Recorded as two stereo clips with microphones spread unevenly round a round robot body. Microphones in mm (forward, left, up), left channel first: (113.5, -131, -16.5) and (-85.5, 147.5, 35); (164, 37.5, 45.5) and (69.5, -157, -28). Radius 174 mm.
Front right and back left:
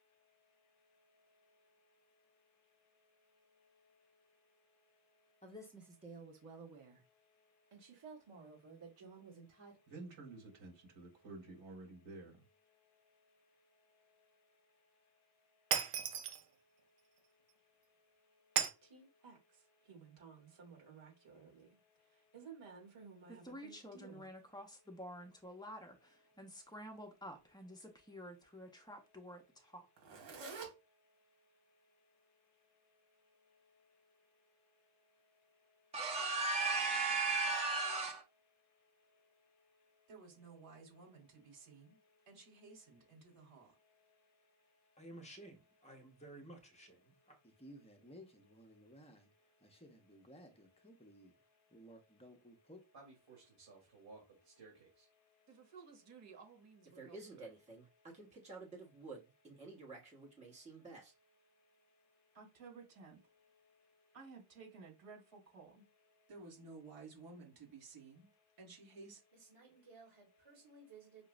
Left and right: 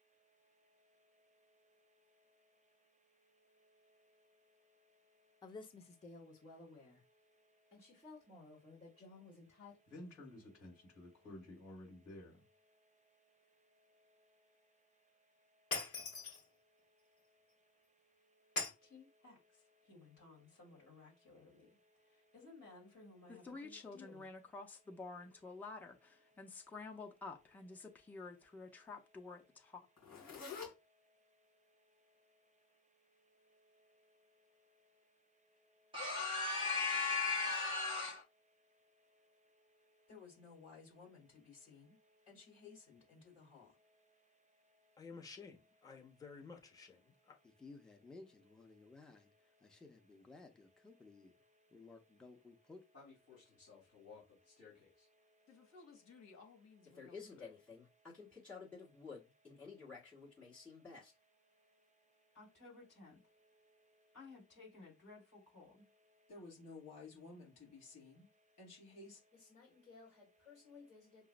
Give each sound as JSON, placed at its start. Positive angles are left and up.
{"t": 5.4, "sound": "a woman speaking", "azimuth_deg": -30, "distance_m": 0.7}
{"t": 9.9, "sound": "a man speaking", "azimuth_deg": 125, "distance_m": 3.0}
{"t": 15.7, "sound": "breaking glass", "azimuth_deg": 130, "distance_m": 0.7}
{"t": 18.8, "sound": "a woman speaking", "azimuth_deg": 125, "distance_m": 1.8}
{"t": 23.3, "sound": "a woman speaking", "azimuth_deg": -65, "distance_m": 0.5}
{"t": 30.0, "sound": "a zipper", "azimuth_deg": 110, "distance_m": 1.8}
{"t": 35.9, "sound": "a scream", "azimuth_deg": -160, "distance_m": 0.7}
{"t": 40.1, "sound": "a woman speaking", "azimuth_deg": 135, "distance_m": 2.5}
{"t": 45.0, "sound": "a man speaking", "azimuth_deg": -30, "distance_m": 0.8}
{"t": 47.4, "sound": "a man speaking", "azimuth_deg": -65, "distance_m": 0.5}
{"t": 52.9, "sound": "a man speaking", "azimuth_deg": 115, "distance_m": 1.9}
{"t": 55.5, "sound": "a woman speaking", "azimuth_deg": 95, "distance_m": 1.1}
{"t": 56.9, "sound": "a man speaking", "azimuth_deg": -170, "distance_m": 1.2}
{"t": 62.4, "sound": "a woman speaking", "azimuth_deg": 125, "distance_m": 2.5}
{"t": 66.3, "sound": "a woman speaking", "azimuth_deg": 100, "distance_m": 2.0}
{"t": 69.3, "sound": "a woman speaking", "azimuth_deg": 140, "distance_m": 1.8}